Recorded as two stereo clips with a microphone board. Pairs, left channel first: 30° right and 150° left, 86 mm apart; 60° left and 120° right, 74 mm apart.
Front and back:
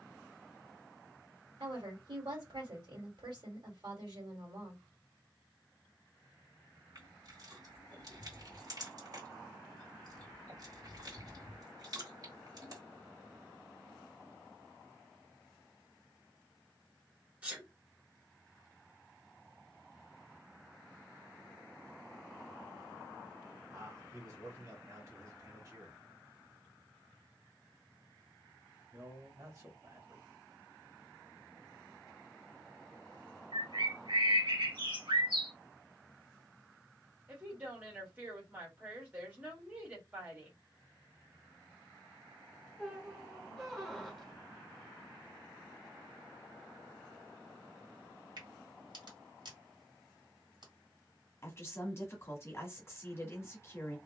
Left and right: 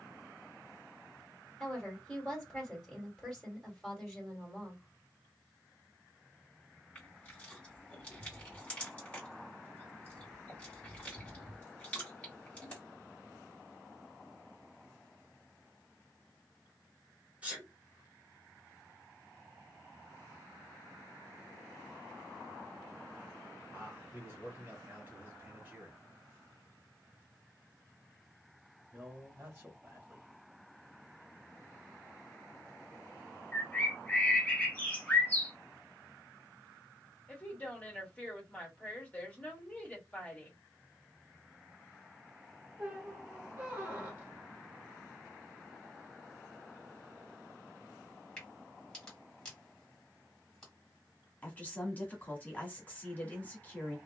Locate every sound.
1.6 s a woman speaking: 140° left, 1.5 m
7.0 s crushing: 130° left, 1.7 m
17.4 s a sneeze: 160° right, 0.8 m
23.7 s a man speaking: 175° right, 1.6 m
28.9 s a man speaking: 170° right, 1.4 m
33.5 s a bird: 135° left, 1.1 m
37.3 s a woman speaking: 105° left, 1.5 m
42.8 s a squeak: 120° right, 0.9 m
48.4 s a crack: 140° left, 1.8 m
51.4 s a woman speaking: 5° left, 1.1 m